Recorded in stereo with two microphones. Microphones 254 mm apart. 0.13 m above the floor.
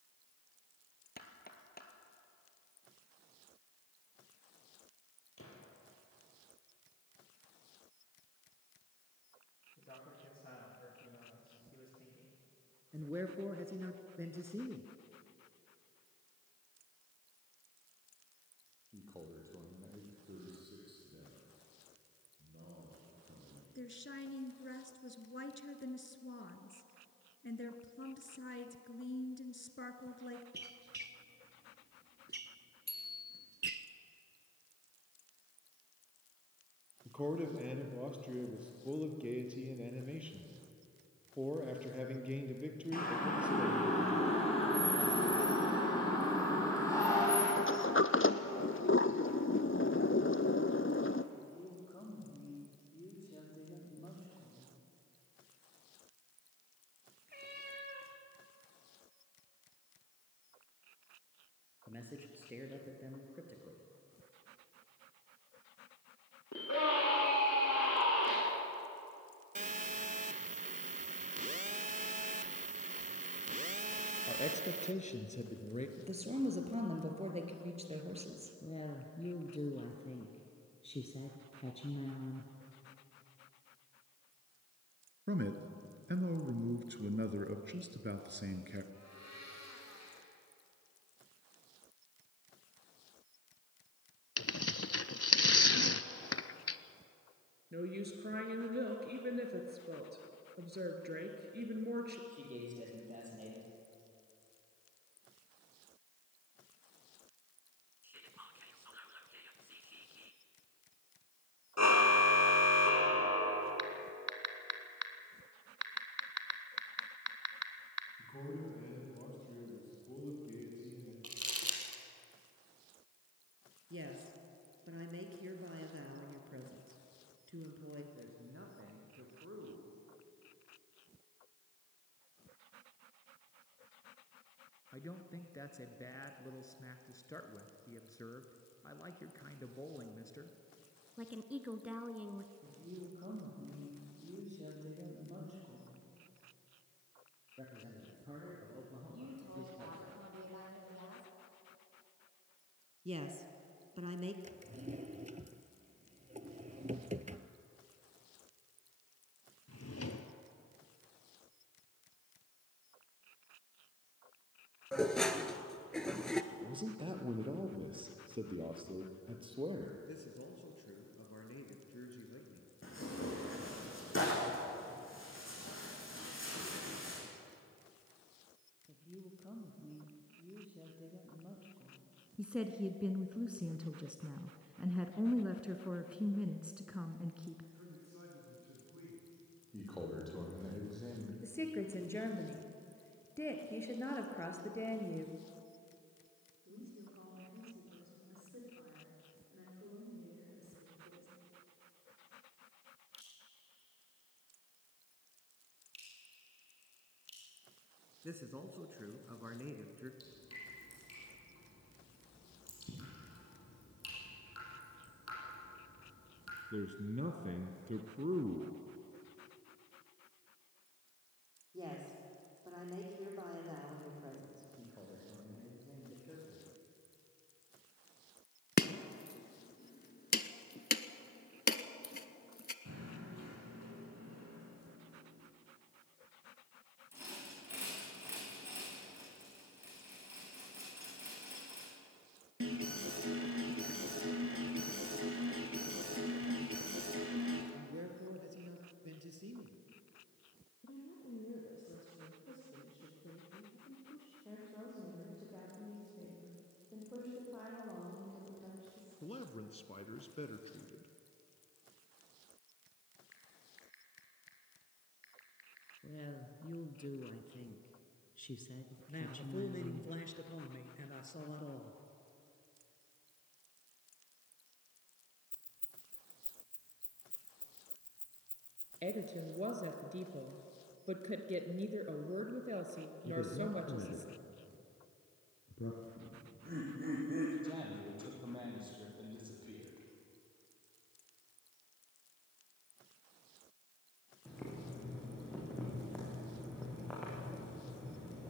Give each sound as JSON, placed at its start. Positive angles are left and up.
{"t": 1.2, "sound": "knocking", "side_deg": 35, "distance_m": 2.0}
{"t": 5.4, "sound": "a gunshot", "side_deg": 55, "distance_m": 4.0}
{"t": 9.8, "sound": "a man speaking", "side_deg": 35, "distance_m": 7.5}
{"t": 12.9, "sound": "a man speaking", "side_deg": -10, "distance_m": 1.4}
{"t": 18.9, "sound": "a man speaking", "side_deg": -10, "distance_m": 4.0}
{"t": 20.3, "sound": "a man speaking", "side_deg": -40, "distance_m": 4.5}
{"t": 23.8, "sound": "a woman speaking", "side_deg": 45, "distance_m": 1.6}
{"t": 30.5, "sound": "a squeak", "side_deg": -40, "distance_m": 0.7}
{"t": 32.9, "sound": "a bicycle bell", "side_deg": 35, "distance_m": 2.5}
{"t": 37.0, "sound": "a man speaking", "side_deg": -5, "distance_m": 3.0}
{"t": 42.9, "sound": "a siren", "side_deg": 35, "distance_m": 4.0}
{"t": 47.6, "sound": "a sliding door", "side_deg": 50, "distance_m": 0.9}
{"t": 51.3, "sound": "a woman speaking", "side_deg": 20, "distance_m": 8.5}
{"t": 57.3, "sound": "a cat meowing", "side_deg": -35, "distance_m": 3.0}
{"t": 61.9, "sound": "a man speaking", "side_deg": -5, "distance_m": 2.5}
{"t": 66.5, "sound": "a scream", "side_deg": 70, "distance_m": 8.0}
{"t": 69.5, "sound": "a phone buzzing", "side_deg": -30, "distance_m": 0.5}
{"t": 74.3, "sound": "a man speaking", "side_deg": 25, "distance_m": 2.0}
{"t": 76.0, "sound": "a woman speaking", "side_deg": -25, "distance_m": 2.5}
{"t": 78.6, "sound": "a woman speaking", "side_deg": 25, "distance_m": 1.8}
{"t": 85.3, "sound": "a man speaking", "side_deg": -40, "distance_m": 1.5}
{"t": 88.9, "sound": "a blender", "side_deg": 80, "distance_m": 4.0}
{"t": 94.4, "sound": "tearing paper", "side_deg": 65, "distance_m": 0.7}
{"t": 97.7, "sound": "a woman speaking", "side_deg": -40, "distance_m": 2.0}
{"t": 102.3, "sound": "a man speaking", "side_deg": -30, "distance_m": 5.0}
{"t": 108.0, "sound": "whispering", "side_deg": -10, "distance_m": 1.5}
{"t": 111.8, "sound": "a car horn", "side_deg": 75, "distance_m": 3.5}
{"t": 113.8, "sound": "typing on a keyboard", "side_deg": -80, "distance_m": 1.1}
{"t": 118.2, "sound": "a man speaking", "side_deg": 30, "distance_m": 9.0}
{"t": 121.2, "sound": "crumpling", "side_deg": -60, "distance_m": 2.0}
{"t": 123.9, "sound": "a woman speaking", "side_deg": -50, "distance_m": 3.0}
{"t": 128.1, "sound": "a man speaking", "side_deg": -50, "distance_m": 5.0}
{"t": 134.9, "sound": "a man speaking", "side_deg": 10, "distance_m": 1.8}
{"t": 141.2, "sound": "a woman speaking", "side_deg": -5, "distance_m": 1.3}
{"t": 142.6, "sound": "a woman speaking", "side_deg": -25, "distance_m": 6.5}
{"t": 147.6, "sound": "a man speaking", "side_deg": -15, "distance_m": 5.5}
{"t": 149.1, "sound": "a woman speaking", "side_deg": -70, "distance_m": 4.5}
{"t": 153.1, "sound": "a woman speaking", "side_deg": -25, "distance_m": 1.3}
{"t": 154.4, "sound": "a drawer", "side_deg": -25, "distance_m": 0.7}
{"t": 159.7, "sound": "a drawer", "side_deg": 65, "distance_m": 1.1}
{"t": 164.9, "sound": "dishes clattering", "side_deg": 0, "distance_m": 1.2}
{"t": 166.5, "sound": "a man speaking", "side_deg": -20, "distance_m": 2.5}
{"t": 170.1, "sound": "a man speaking", "side_deg": 60, "distance_m": 3.0}
{"t": 172.8, "sound": "tearing paper", "side_deg": 50, "distance_m": 5.5}
{"t": 178.9, "sound": "a woman speaking", "side_deg": -5, "distance_m": 3.0}
{"t": 182.4, "sound": "a woman speaking", "side_deg": -5, "distance_m": 1.1}
{"t": 187.7, "sound": "a man speaking", "side_deg": -80, "distance_m": 9.0}
{"t": 189.7, "sound": "a man speaking", "side_deg": 0, "distance_m": 6.0}
{"t": 191.4, "sound": "a woman speaking", "side_deg": 10, "distance_m": 3.0}
{"t": 196.7, "sound": "a woman speaking", "side_deg": -50, "distance_m": 7.0}
{"t": 203.1, "sound": "dripping", "side_deg": -25, "distance_m": 6.0}
{"t": 208.2, "sound": "a man speaking", "side_deg": -10, "distance_m": 1.8}
{"t": 210.2, "sound": "dripping", "side_deg": 65, "distance_m": 5.5}
{"t": 216.7, "sound": "a man speaking", "side_deg": -30, "distance_m": 1.3}
{"t": 221.7, "sound": "a woman speaking", "side_deg": -15, "distance_m": 6.5}
{"t": 224.8, "sound": "a man speaking", "side_deg": 5, "distance_m": 5.5}
{"t": 228.8, "sound": "chopping", "side_deg": 35, "distance_m": 0.8}
{"t": 232.8, "sound": "knocking", "side_deg": -65, "distance_m": 4.0}
{"t": 237.1, "sound": "a rattle", "side_deg": -10, "distance_m": 6.0}
{"t": 242.6, "sound": "an alarm", "side_deg": -55, "distance_m": 2.5}
{"t": 247.7, "sound": "a man speaking", "side_deg": -60, "distance_m": 2.5}
{"t": 250.8, "sound": "a woman speaking", "side_deg": 45, "distance_m": 3.5}
{"t": 254.4, "sound": "a woman speaking", "side_deg": 0, "distance_m": 7.5}
{"t": 259.2, "sound": "a man speaking", "side_deg": 25, "distance_m": 1.2}
{"t": 263.3, "sound": "typing on a keyboard", "side_deg": -55, "distance_m": 3.0}
{"t": 266.0, "sound": "a woman speaking", "side_deg": 30, "distance_m": 1.5}
{"t": 269.1, "sound": "a man speaking", "side_deg": 30, "distance_m": 1.7}
{"t": 275.5, "sound": "keys jangling", "side_deg": -5, "distance_m": 1.8}
{"t": 279.0, "sound": "a woman speaking", "side_deg": -25, "distance_m": 1.9}
{"t": 283.2, "sound": "a man speaking", "side_deg": 60, "distance_m": 2.5}
{"t": 286.2, "sound": "laughter", "side_deg": -35, "distance_m": 5.5}
{"t": 287.6, "sound": "a man speaking", "side_deg": -20, "distance_m": 6.0}
{"t": 294.4, "sound": "boiling", "side_deg": 5, "distance_m": 7.0}